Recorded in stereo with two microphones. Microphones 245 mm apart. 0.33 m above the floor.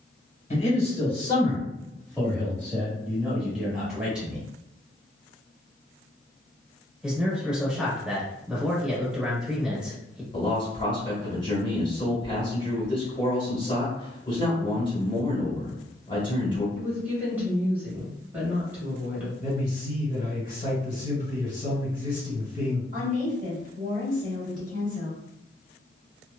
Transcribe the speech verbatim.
And it is still summer. Thorhild said, "You know you dare not write to me." His nerves were so shocked that, before he had looked around three minutes, he... The lost prospect of a journey and sole passenger with this quarrelsome sot was not one to mourn over. I turned toward... He was given to musing, but not to avoidal. Let me see that I excite the sympathy of some existing thing. On May fifth, Warren sailed into Kenzo.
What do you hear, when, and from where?
0.5 s a man speaking: 25° left (ahead or behind), 1.2 m; by 3.0 s 5° right (ahead or behind), 1.6 m
3.1 s a man speaking: 5° right (ahead or behind), 1.2 m
7.0 s a man speaking: 5° right (ahead or behind), 1.0 m
10.3 s a man speaking: 20° left (ahead or behind), 1.3 m
16.8 s a woman speaking: 5° right (ahead or behind), 1.8 m
19.4 s a man speaking: 35° left (ahead or behind), 1.7 m
22.9 s a woman speaking: 30° right (ahead or behind), 1.3 m